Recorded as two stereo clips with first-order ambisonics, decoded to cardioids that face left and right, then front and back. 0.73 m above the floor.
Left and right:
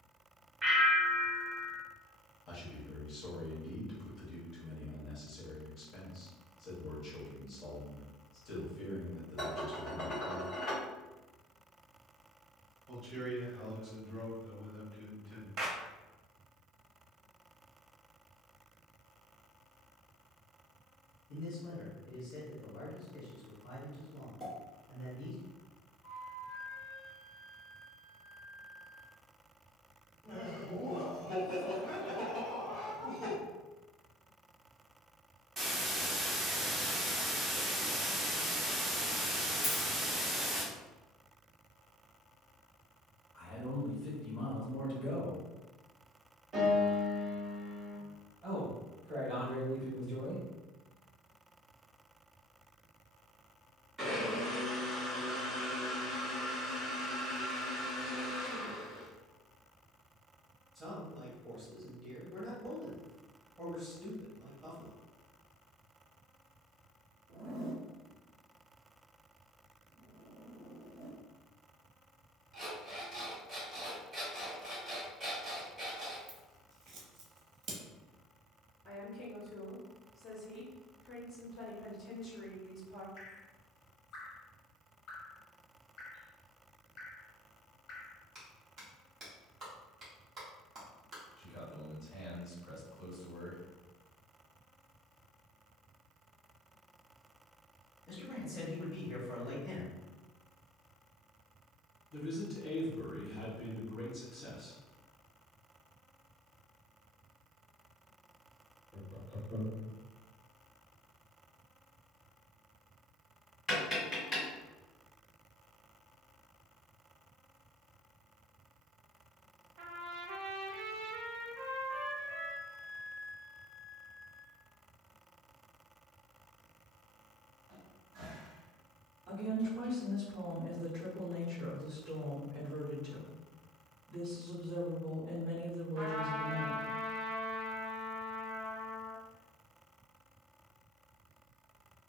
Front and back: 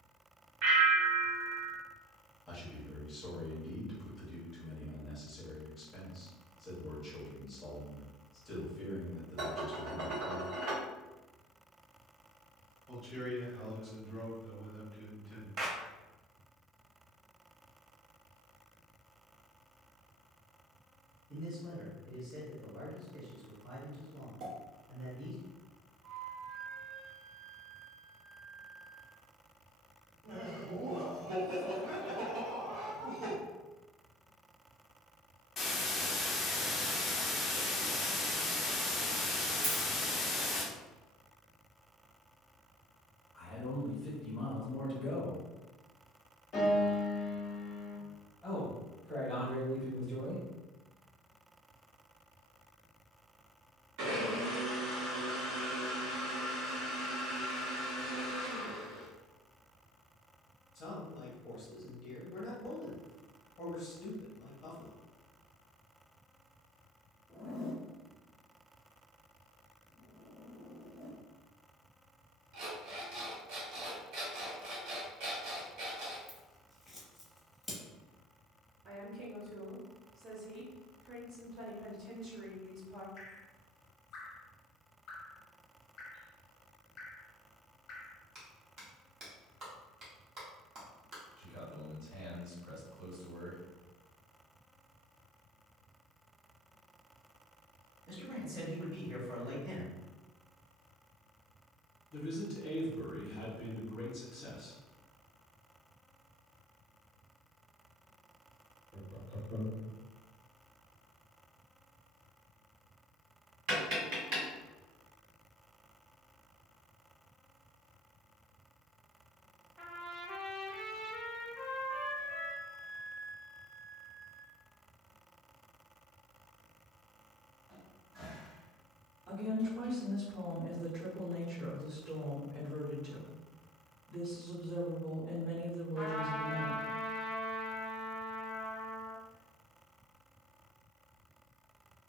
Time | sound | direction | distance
0.6 | a bell | 165° right | 0.6 m
2.5 | a man speaking | 70° left | 0.8 m
9.4 | dishes clattering | 160° left | 1.3 m
12.9 | a man speaking | 105° right | 0.8 m
15.6 | a clap | 130° right | 0.6 m
21.3 | a man speaking | 105° left | 1.4 m
24.4 | a pop | 155° left | 1.2 m
26.0 | a flute | 140° left | 1.5 m
30.2 | laughter | 165° right | 1.1 m
35.6 | a hiss | 50° right | 0.6 m
39.6 | a dropped coin | 145° left | 1.0 m
43.3 | a man speaking | 60° left | 0.7 m
46.5 | a piano | 50° right | 0.9 m
48.4 | a man speaking | 85° right | 1.2 m
54.0 | a blender | 170° right | 1.0 m
60.8 | a man speaking | 20° right | 1.0 m
67.3 | a zipper | 110° right | 1.4 m
72.5 | an alarm clock | 165° right | 1.0 m
76.3 | scissors | 90° right | 0.8 m
78.8 | a woman speaking | 155° left | 1.3 m
83.2 | dripping | 50° left | 0.6 m
88.3 | a clap | 145° right | 1.0 m
91.4 | a man speaking | 165° left | 1.6 m
98.1 | a man speaking | 150° left | 1.5 m
102.1 | a man speaking | 20° left | 1.1 m
108.9 | laughter | 170° left | 1.2 m
113.7 | tapping | 165° left | 1.8 m
119.8 | a trumpet | 100° right | 0.5 m
121.6 | a flute | 145° right | 1.2 m
127.7 | a cupboard door | 110° right | 1.2 m
129.3 | a woman speaking | 130° right | 1.0 m
135.9 | a trumpet | 110° right | 0.8 m